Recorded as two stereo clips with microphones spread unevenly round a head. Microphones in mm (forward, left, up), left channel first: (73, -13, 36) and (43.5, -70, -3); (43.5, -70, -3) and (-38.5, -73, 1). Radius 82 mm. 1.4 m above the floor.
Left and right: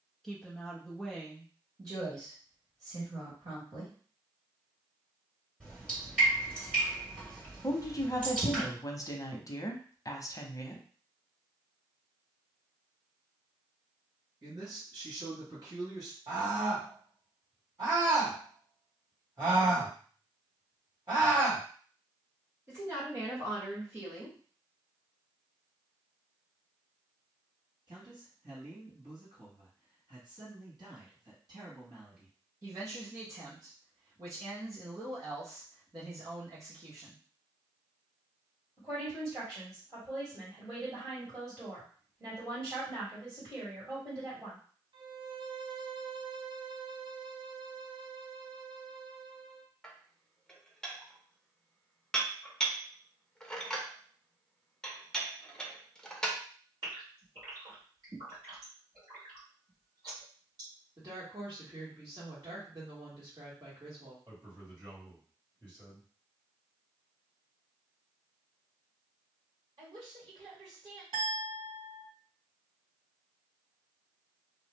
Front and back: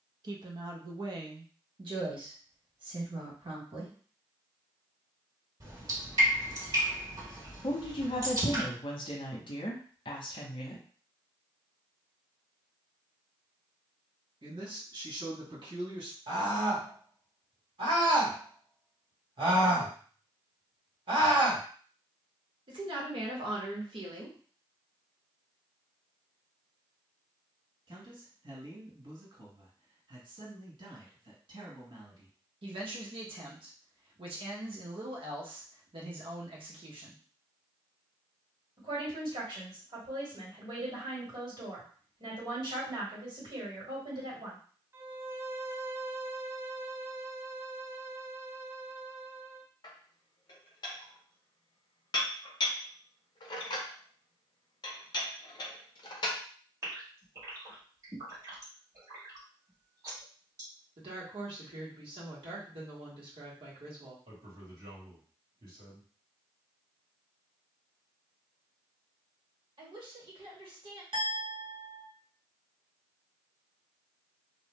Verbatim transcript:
Keep him out of the way. Joyce, said Rob promptly. "Whom did you have at dinner Wednesday night, dear?" asked Henriette. In this she showed the peculiar ah ah ah ah. Is he not a man of honor and feeling? Countess Helene Bezukhova had suddenly died of that terrible malady. He ventures the attempt, which ends in little else than his own execution. According to instructions, a policeman had waited behind the closed door, and at the one sharp knock of his superior opened it at once. The dark horse appeared to be somewhat darker than the one described by Griswold. "I prefer the jungle," he said. "I wish that you could understand."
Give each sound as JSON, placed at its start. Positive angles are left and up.
{"t": 0.2, "sound": "a woman speaking", "azimuth_deg": 180, "distance_m": 0.5}
{"t": 1.8, "sound": "a woman speaking", "azimuth_deg": -165, "distance_m": 1.6}
{"t": 5.6, "sound": "dripping", "azimuth_deg": 140, "distance_m": 1.8}
{"t": 7.6, "sound": "a woman speaking", "azimuth_deg": 10, "distance_m": 0.7}
{"t": 14.4, "sound": "a man speaking", "azimuth_deg": -160, "distance_m": 1.6}
{"t": 16.3, "sound": "a scream", "azimuth_deg": 180, "distance_m": 1.5}
{"t": 22.7, "sound": "a woman speaking", "azimuth_deg": -165, "distance_m": 1.2}
{"t": 27.9, "sound": "a man speaking", "azimuth_deg": -160, "distance_m": 1.8}
{"t": 32.6, "sound": "a man speaking", "azimuth_deg": -170, "distance_m": 1.0}
{"t": 38.8, "sound": "a woman speaking", "azimuth_deg": -175, "distance_m": 1.5}
{"t": 44.9, "sound": "a violin", "azimuth_deg": -120, "distance_m": 0.8}
{"t": 49.8, "sound": "dishes clattering", "azimuth_deg": 15, "distance_m": 0.6}
{"t": 56.8, "sound": "a gasp", "azimuth_deg": 170, "distance_m": 1.4}
{"t": 61.0, "sound": "a woman speaking", "azimuth_deg": 180, "distance_m": 1.2}
{"t": 64.2, "sound": "a man speaking", "azimuth_deg": 165, "distance_m": 1.4}
{"t": 69.8, "sound": "a woman speaking", "azimuth_deg": -170, "distance_m": 1.5}
{"t": 71.1, "sound": "a clink", "azimuth_deg": -175, "distance_m": 1.3}